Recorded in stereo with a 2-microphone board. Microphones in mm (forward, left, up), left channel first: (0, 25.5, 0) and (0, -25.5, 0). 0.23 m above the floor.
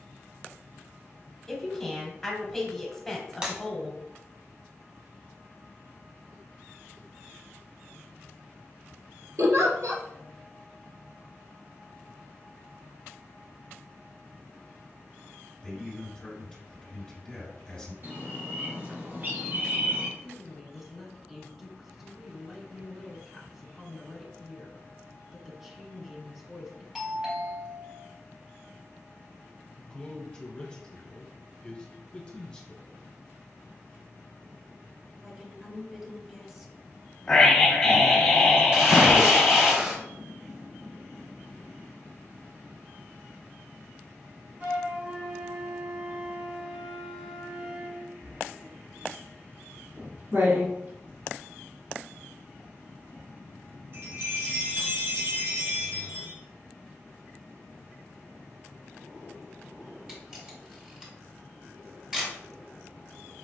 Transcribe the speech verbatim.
If you can, I will pay the expense of the bowl. They even threatened to put him to death as an... This man was left gave Duke three lightning little taps upon the right ear, but the change in his voice... Globe terrestrial is the tombstone. Like an unbidden guest. Writing.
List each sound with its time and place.
1.5 s a woman speaking: 5° left (ahead or behind), 1.0 m
3.4 s breaking glass: 15° right (ahead or behind), 1.0 m
9.4 s a giggle: 80° right, 0.7 m
15.6 s a man speaking: 10° left (ahead or behind), 1.9 m
18.0 s a bird: 50° right (ahead or behind), 1.9 m
20.2 s a woman speaking: 5° right (ahead or behind), 1.1 m
26.9 s a doorbell: 15° right (ahead or behind), 1.5 m
29.8 s a man speaking: 15° left (ahead or behind), 1.0 m
35.2 s a woman speaking: 15° right (ahead or behind), 1.1 m
37.3 s a scream: 10° left (ahead or behind), 1.4 m
38.7 s a splash: 25° right (ahead or behind), 1.1 m
44.6 s a flute: 30° right (ahead or behind), 1.6 m
48.2 s writing: 55° right (ahead or behind), 1.9 m
53.9 s a chime: 60° right (ahead or behind), 1.7 m
60.1 s a camera shutter: 10° right (ahead or behind), 1.7 m